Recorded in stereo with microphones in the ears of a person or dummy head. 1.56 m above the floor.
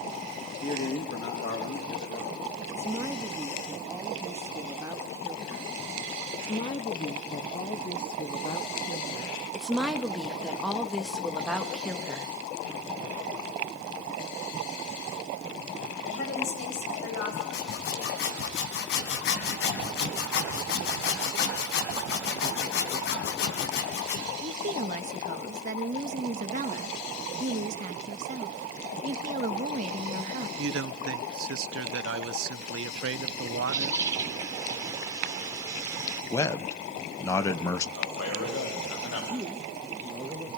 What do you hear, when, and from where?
0.5 s a man speaking: 55° left (ahead or behind), 3 m
2.7 s a woman speaking: 15° right (ahead or behind), 3 m
6.3 s a woman speaking: 35° left (ahead or behind), 1.2 m
9.5 s a woman speaking: 10° right (ahead or behind), 1.9 m
16.0 s a woman speaking: 70° left (ahead or behind), 10 m
17.5 s sawing: 60° left (ahead or behind), 3 m
24.4 s a woman speaking: 45° right (ahead or behind), 2 m
30.6 s a man speaking: 80° right, 1.0 m
33.7 s a bird: 15° right (ahead or behind), 2 m
36.3 s a man speaking: 20° left (ahead or behind), 0.8 m
38.0 s a man speaking: 65° left (ahead or behind), 8.5 m
39.3 s a man speaking: 20° right (ahead or behind), 2.5 m